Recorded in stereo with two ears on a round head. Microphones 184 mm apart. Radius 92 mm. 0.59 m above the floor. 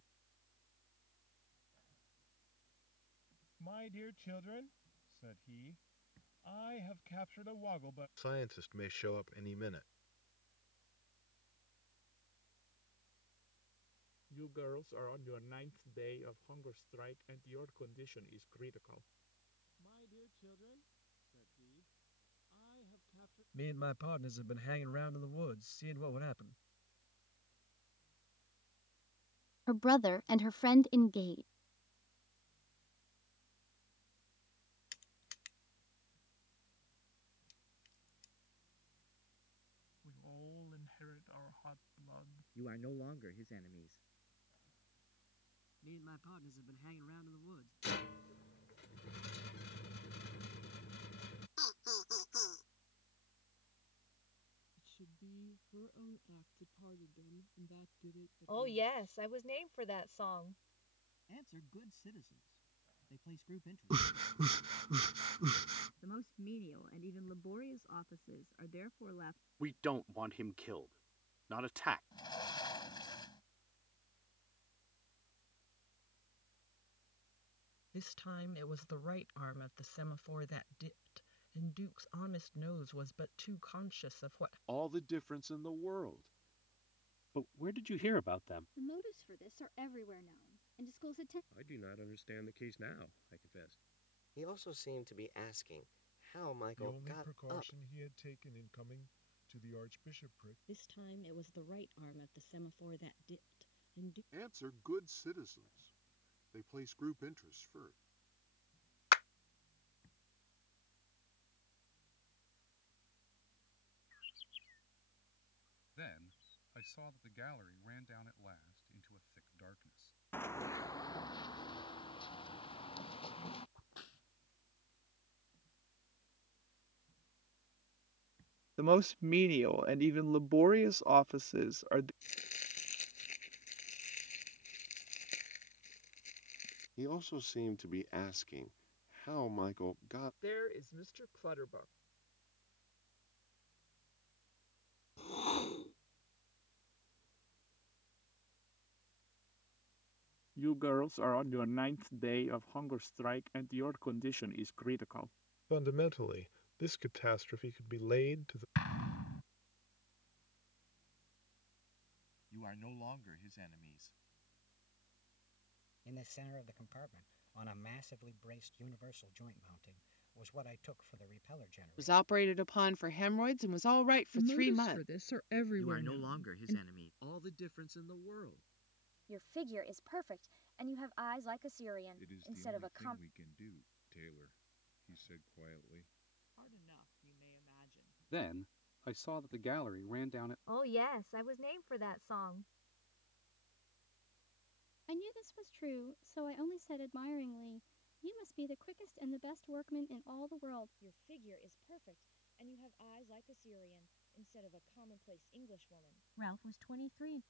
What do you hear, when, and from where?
3.6 s a man speaking: 45° left (ahead or behind)
8.2 s a man speaking: 60° left (ahead or behind)
14.3 s a woman speaking: 60° left (ahead or behind)
19.8 s a man speaking: 65° left (ahead or behind)
23.5 s a man speaking: 70° left (ahead or behind)
29.7 s a woman speaking: 20° left (ahead or behind)
34.9 s crushing: 50° left (ahead or behind)
40.0 s a woman speaking: 75° left (ahead or behind)
42.5 s a man speaking: 50° left (ahead or behind)
45.8 s a man speaking: 80° left
47.8 s a rattle: 50° left (ahead or behind)
51.6 s laughter: 55° left (ahead or behind)
54.8 s a woman speaking: 70° left (ahead or behind)
58.5 s a woman speaking: 35° left (ahead or behind)
61.3 s a man speaking: 35° left (ahead or behind)
63.9 s breathing: 25° right (ahead or behind)
66.0 s a woman speaking: 45° left (ahead or behind)
69.6 s a man speaking: 5° right (ahead or behind)
72.1 s a sliding door: 20° left (ahead or behind)
77.9 s a woman speaking: 75° left (ahead or behind)
84.7 s a man speaking: centre (ahead or behind)
87.3 s a man speaking: 35° left (ahead or behind)
88.8 s a woman speaking: 40° left (ahead or behind)
91.5 s a man speaking: 50° left (ahead or behind)
94.4 s a man speaking: 45° left (ahead or behind)
96.8 s a man speaking: 55° left (ahead or behind)
100.7 s a woman speaking: 60° left (ahead or behind)
104.3 s a man speaking: 15° right (ahead or behind)
109.1 s a clap: 50° left (ahead or behind)
114.1 s a bird: 70° left (ahead or behind)
116.0 s a man speaking: 55° left (ahead or behind)
120.3 s running footsteps: 10° left (ahead or behind); by 123.7 s 30° left (ahead or behind)
123.8 s a crack: 75° left (ahead or behind)
128.8 s a woman speaking: 35° right (ahead or behind)
132.2 s chopping: 40° left (ahead or behind)
137.0 s a man speaking: 40° left (ahead or behind)
140.4 s a woman speaking: 65° left (ahead or behind)
145.2 s a whoosh: 30° left (ahead or behind)
150.6 s a woman speaking: 15° left (ahead or behind)
155.7 s a man speaking: 50° left (ahead or behind)
158.8 s an explosion: 80° left
162.5 s a man speaking: 40° left (ahead or behind)
166.1 s a man speaking: 40° left (ahead or behind)
172.0 s a woman speaking: 40° left (ahead or behind)
174.3 s a woman speaking: 50° left (ahead or behind)
175.8 s a man speaking: 75° left (ahead or behind)
177.2 s a man speaking: 50° left (ahead or behind)
179.3 s a woman speaking: 20° right (ahead or behind)
182.2 s a man speaking: 45° left (ahead or behind)
186.6 s a woman speaking: 75° left (ahead or behind)
188.3 s a man speaking: 30° left (ahead or behind)
190.7 s a woman speaking: 70° left (ahead or behind)
195.1 s a woman speaking: 30° left (ahead or behind)
201.0 s a woman speaking: 35° left (ahead or behind)
206.4 s a woman speaking: 70° left (ahead or behind)